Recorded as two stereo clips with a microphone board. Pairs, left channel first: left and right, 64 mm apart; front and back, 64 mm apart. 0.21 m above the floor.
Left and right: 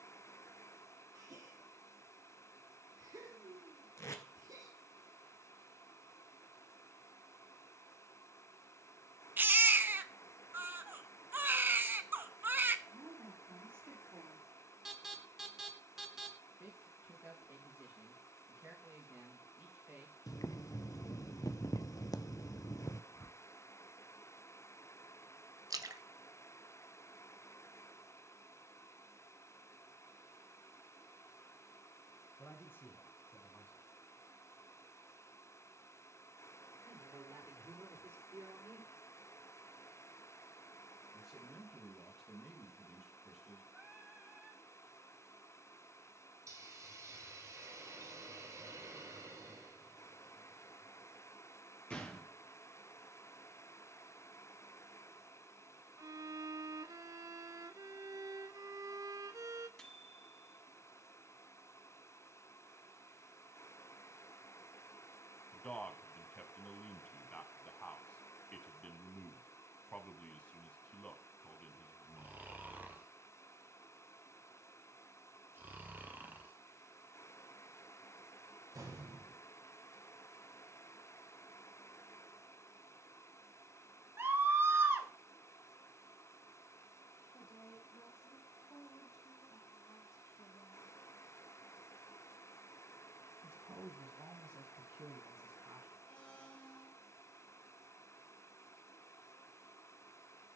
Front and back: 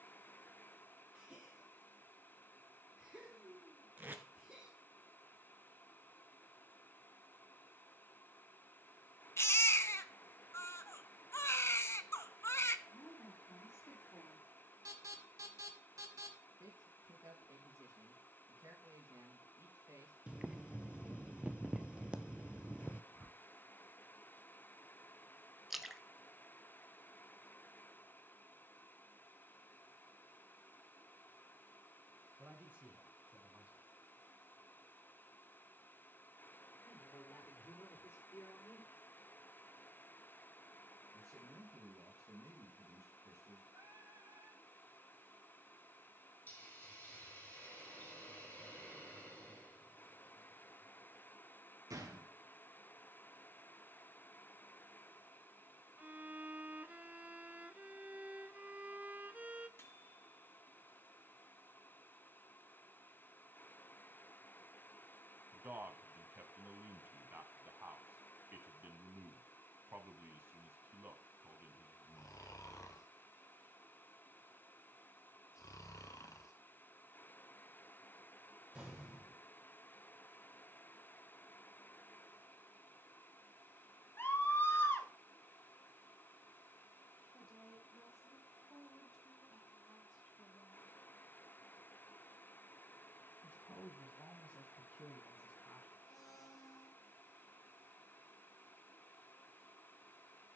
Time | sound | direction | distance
1.1 | a gasp | 100° right | 8.5 m
4.0 | tape being pulled | 125° left | 1.4 m
9.4 | a baby crying | 40° right | 0.7 m
12.9 | a woman speaking | 45° right | 5 m
14.8 | an alarm | 175° right | 3 m
16.6 | a man speaking | 150° right | 4 m
20.3 | boiling | 110° left | 0.6 m
23.1 | a whoosh | 120° left | 0.7 m
25.7 | a splash | 95° right | 0.8 m
32.4 | a man speaking | 125° left | 2.0 m
36.8 | a man speaking | 50° right | 5.5 m
41.1 | a man speaking | 175° left | 3 m
43.7 | singing | 165° right | 1.9 m
46.5 | a hiss | 60° right | 9 m
51.9 | a gunshot | 160° left | 3 m
56.0 | a violin | 115° right | 0.5 m
59.8 | a microwave | 15° left | 1.3 m
65.5 | a man speaking | 150° left | 1.5 m
72.2 | snoring | 30° right | 1.3 m
78.8 | an explosion | 100° right | 7 m
84.2 | a scream | 50° right | 2 m
87.3 | a woman speaking | 90° left | 2.5 m
93.4 | a man speaking | 55° right | 2.5 m
96.0 | a blender | 20° left | 3 m